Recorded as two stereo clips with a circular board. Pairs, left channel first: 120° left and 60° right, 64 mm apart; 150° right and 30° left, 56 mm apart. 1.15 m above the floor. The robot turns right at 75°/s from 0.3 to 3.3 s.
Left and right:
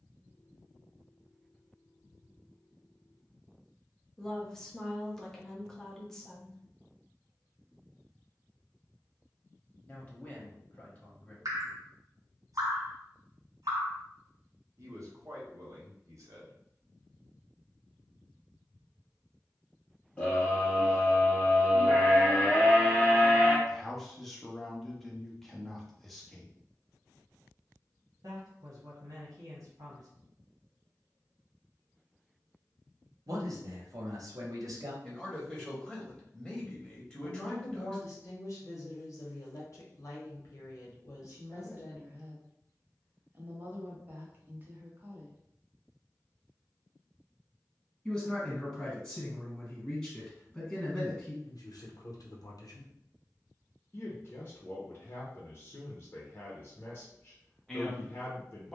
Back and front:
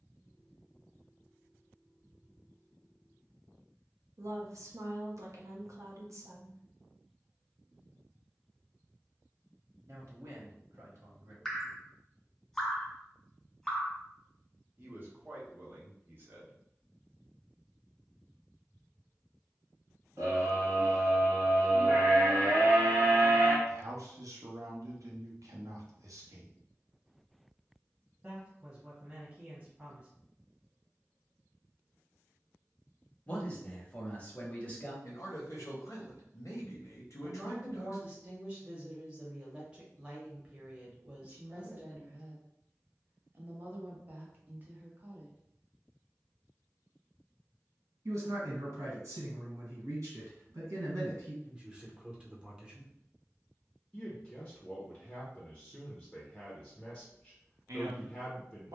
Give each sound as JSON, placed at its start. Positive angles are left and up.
{"t": 4.2, "sound": "a woman speaking", "azimuth_deg": 40, "distance_m": 0.6}
{"t": 9.8, "sound": "a man speaking", "azimuth_deg": 55, "distance_m": 1.0}
{"t": 11.4, "sound": "dripping", "azimuth_deg": -70, "distance_m": 0.5}
{"t": 14.8, "sound": "a man speaking", "azimuth_deg": -25, "distance_m": 0.8}
{"t": 20.2, "sound": "a scream", "azimuth_deg": 50, "distance_m": 1.2}
{"t": 23.7, "sound": "a man speaking", "azimuth_deg": 35, "distance_m": 0.7}
{"t": 28.2, "sound": "a man speaking", "azimuth_deg": -35, "distance_m": 1.3}
{"t": 33.3, "sound": "a man speaking", "azimuth_deg": -85, "distance_m": 0.8}
{"t": 35.0, "sound": "a man speaking", "azimuth_deg": -155, "distance_m": 0.6}
{"t": 37.2, "sound": "a woman speaking", "azimuth_deg": 95, "distance_m": 0.9}
{"t": 41.2, "sound": "a woman speaking", "azimuth_deg": -10, "distance_m": 0.8}
{"t": 48.0, "sound": "a man speaking", "azimuth_deg": 40, "distance_m": 1.5}
{"t": 51.4, "sound": "a man speaking", "azimuth_deg": 100, "distance_m": 0.7}
{"t": 53.9, "sound": "a man speaking", "azimuth_deg": 145, "distance_m": 0.6}
{"t": 57.7, "sound": "a man speaking", "azimuth_deg": 40, "distance_m": 0.9}